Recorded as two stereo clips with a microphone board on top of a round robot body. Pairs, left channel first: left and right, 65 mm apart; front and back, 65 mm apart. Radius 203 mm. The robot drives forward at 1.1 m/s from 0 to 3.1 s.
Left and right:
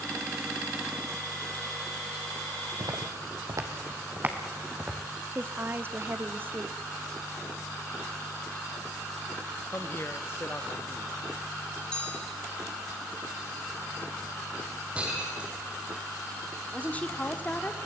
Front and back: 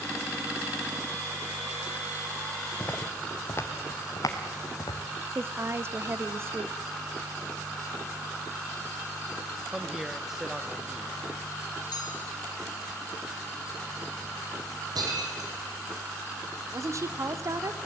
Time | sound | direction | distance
2.8 | footsteps | 60° right | 0.9 m
5.3 | a woman speaking | 140° right | 1.0 m
9.7 | a woman speaking | 100° left | 1.2 m
11.9 | a bell | 10° left | 1.2 m
14.9 | breaking glass | 165° right | 4 m
16.7 | a woman speaking | 155° left | 1.5 m